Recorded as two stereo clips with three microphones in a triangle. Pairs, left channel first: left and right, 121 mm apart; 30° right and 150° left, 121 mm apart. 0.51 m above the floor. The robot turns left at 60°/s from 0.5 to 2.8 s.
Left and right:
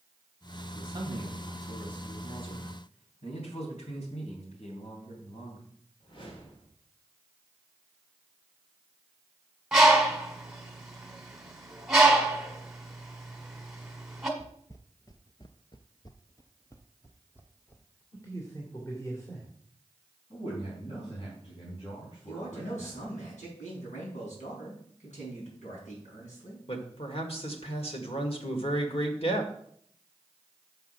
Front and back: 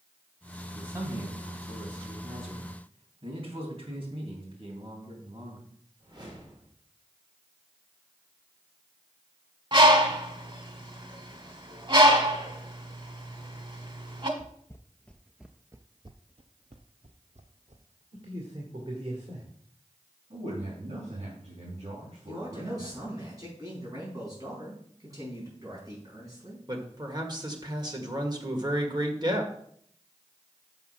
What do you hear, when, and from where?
0.7 s a man speaking: 125° right, 3 m; by 5.7 s 110° left, 3 m
6.0 s a whoosh: 115° left, 2.0 m
9.7 s a bird: 175° right, 1.5 m
14.4 s footsteps: 25° left, 0.9 m; by 18.0 s 165° left, 1.5 m
18.1 s a man speaking: 145° left, 2.0 m
20.3 s a man speaking: 125° left, 3 m
22.3 s a man speaking: 90° left, 5 m
26.7 s a man speaking: 105° left, 1.7 m